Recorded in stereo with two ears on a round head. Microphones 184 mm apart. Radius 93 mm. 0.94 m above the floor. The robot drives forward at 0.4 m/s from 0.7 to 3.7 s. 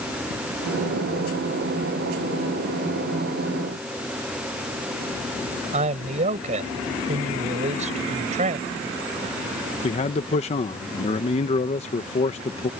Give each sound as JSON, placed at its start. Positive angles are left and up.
{"t": 5.7, "sound": "a man speaking", "side_deg": -35}
{"t": 9.8, "sound": "a man speaking", "side_deg": 30}